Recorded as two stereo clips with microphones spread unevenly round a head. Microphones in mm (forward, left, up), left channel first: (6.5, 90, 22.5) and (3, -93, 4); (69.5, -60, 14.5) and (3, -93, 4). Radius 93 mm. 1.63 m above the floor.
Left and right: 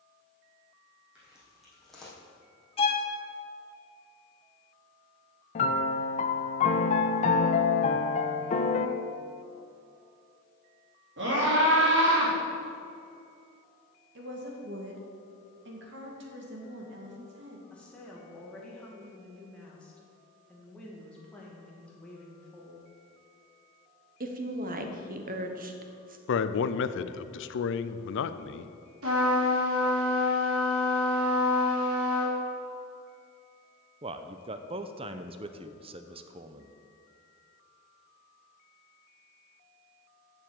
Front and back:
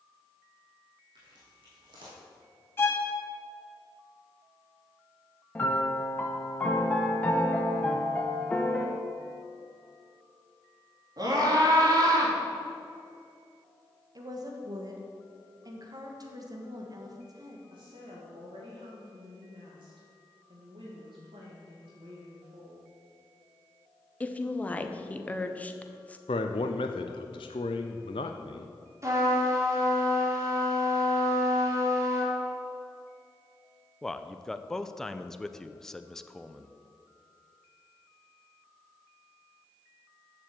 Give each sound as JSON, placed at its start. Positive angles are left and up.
{"t": 1.1, "sound": "footsteps", "azimuth_deg": -175, "distance_m": 3.5}
{"t": 2.8, "sound": "a violin", "azimuth_deg": 55, "distance_m": 1.2}
{"t": 5.5, "sound": "a piano", "azimuth_deg": 80, "distance_m": 0.6}
{"t": 11.2, "sound": "a scream", "azimuth_deg": -120, "distance_m": 3.0}
{"t": 14.2, "sound": "a woman speaking", "azimuth_deg": -120, "distance_m": 2.0}
{"t": 17.7, "sound": "a woman speaking", "azimuth_deg": 175, "distance_m": 2.5}
{"t": 24.2, "sound": "a woman speaking", "azimuth_deg": -45, "distance_m": 1.1}
{"t": 26.3, "sound": "a man speaking", "azimuth_deg": 65, "distance_m": 0.6}
{"t": 29.0, "sound": "a trumpet", "azimuth_deg": -105, "distance_m": 3.0}
{"t": 34.0, "sound": "a man speaking", "azimuth_deg": -40, "distance_m": 0.5}